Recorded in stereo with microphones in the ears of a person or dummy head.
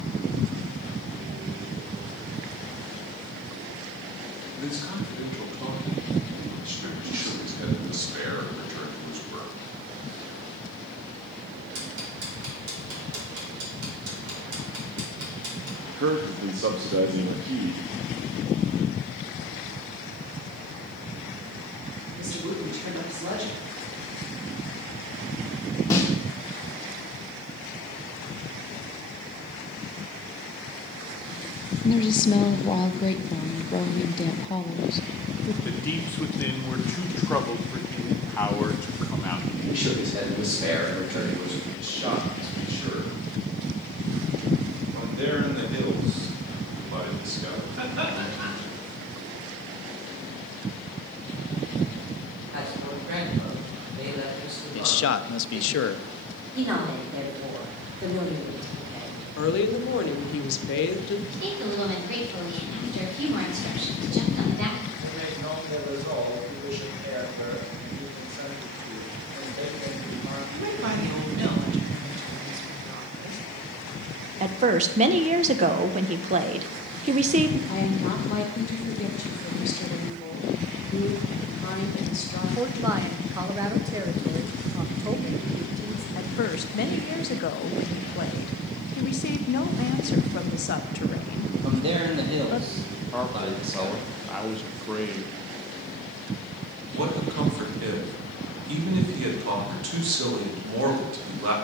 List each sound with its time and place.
4.6 s a man speaking: 5° left (ahead or behind), 1.9 m; by 8.0 s 40° right (ahead or behind), 4.5 m
7.0 s a man speaking: 80° right, 2.5 m
11.8 s ticking: 75° right (ahead or behind), 4.5 m
15.9 s a man speaking: 50° right (ahead or behind), 0.6 m
22.2 s a woman speaking: 25° right (ahead or behind), 3.5 m
25.9 s a snare drum: 10° left (ahead or behind), 1.2 m
31.8 s a woman speaking: 15° left (ahead or behind), 0.5 m
35.6 s a man speaking: 15° left (ahead or behind), 0.9 m
39.7 s a man speaking: 15° right (ahead or behind), 2.5 m
41.7 s a man speaking: 15° right (ahead or behind), 3 m
44.9 s a man speaking: 75° right (ahead or behind), 3.5 m
47.8 s laughter: 65° right (ahead or behind), 4 m
52.5 s a man speaking: 65° right (ahead or behind), 3.5 m
54.7 s a man speaking: 60° left (ahead or behind), 0.5 m
56.5 s a woman speaking: 10° right (ahead or behind), 2.5 m
59.4 s a woman speaking: 55° left (ahead or behind), 0.9 m
61.3 s a woman speaking: 65° right (ahead or behind), 4 m
65.0 s a man speaking: 45° right (ahead or behind), 2.5 m
70.5 s a woman speaking: 55° right (ahead or behind), 1.5 m
74.4 s a woman speaking: 45° right (ahead or behind), 0.7 m
77.7 s a woman speaking: 45° left (ahead or behind), 1.2 m
82.5 s a woman speaking: 10° right (ahead or behind), 0.5 m
86.2 s a woman speaking: 60° left (ahead or behind), 0.7 m
91.6 s a man speaking: 40° right (ahead or behind), 1.5 m
93.1 s a man speaking: 5° right (ahead or behind), 0.7 m
96.9 s a man speaking: 75° right (ahead or behind), 1.9 m